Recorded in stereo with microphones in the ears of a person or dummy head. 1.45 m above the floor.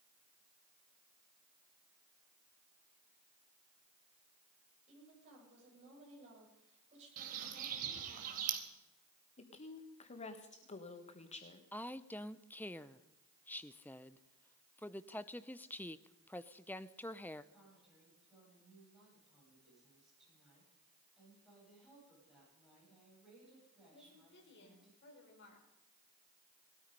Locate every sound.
4.9 s a woman speaking: 40° right (ahead or behind), 7.5 m
7.2 s a bird: 50° right (ahead or behind), 2.0 m
9.4 s a woman speaking: 40° left (ahead or behind), 1.5 m
11.7 s a woman speaking: 5° left (ahead or behind), 0.6 m
17.5 s a woman speaking: 5° right (ahead or behind), 9 m
23.9 s a woman speaking: 55° left (ahead or behind), 4.5 m